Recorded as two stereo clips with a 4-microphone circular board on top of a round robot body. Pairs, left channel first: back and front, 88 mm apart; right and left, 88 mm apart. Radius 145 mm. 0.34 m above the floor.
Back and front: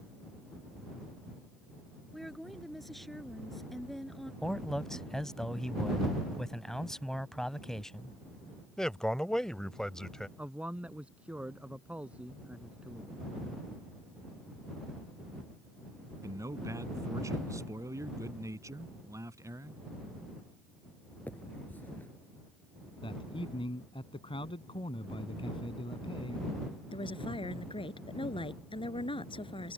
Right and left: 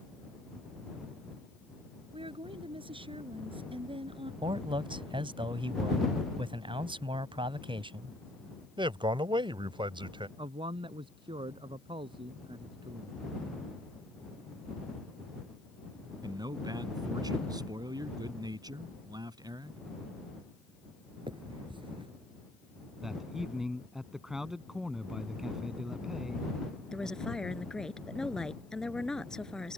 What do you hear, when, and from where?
2.1 s a woman speaking: 90° left
4.4 s a man speaking: 95° left
8.8 s a man speaking: 95° left
10.4 s a man speaking: 75° left
16.2 s a man speaking: 50° left
21.3 s a finger snap: 110° left
23.0 s a man speaking: 175° left
26.9 s a woman speaking: 175° right